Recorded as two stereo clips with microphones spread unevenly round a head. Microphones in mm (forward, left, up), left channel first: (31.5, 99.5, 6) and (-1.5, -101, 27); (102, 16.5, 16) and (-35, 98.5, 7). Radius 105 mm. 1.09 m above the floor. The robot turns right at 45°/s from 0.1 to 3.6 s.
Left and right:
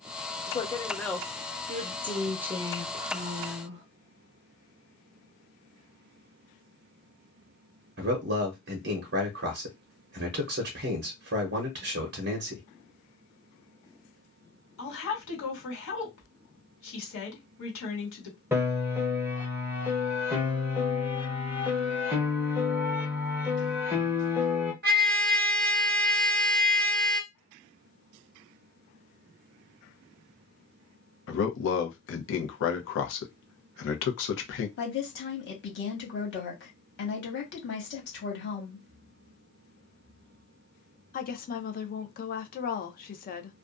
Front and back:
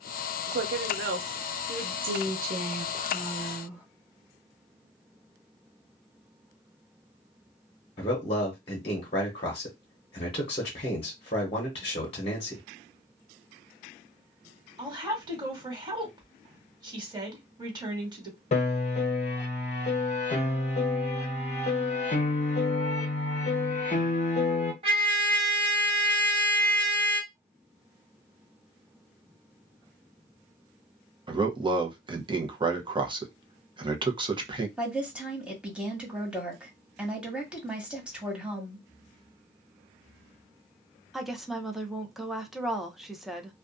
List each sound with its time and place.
0.5 s a woman speaking: 140° left, 0.6 m; by 1.9 s 155° right, 0.6 m
2.0 s a woman speaking: 160° left, 0.6 m; by 3.9 s 130° right, 0.6 m
8.0 s a man speaking: 85° right, 0.7 m
14.8 s a woman speaking: 90° left, 1.6 m
18.5 s a piano: 20° right, 0.7 m
24.8 s a trumpet: 145° right, 0.7 m
31.3 s a man speaking: 90° left, 0.8 m
34.8 s a woman speaking: 70° left, 1.4 m
41.1 s a woman speaking: 65° left, 0.6 m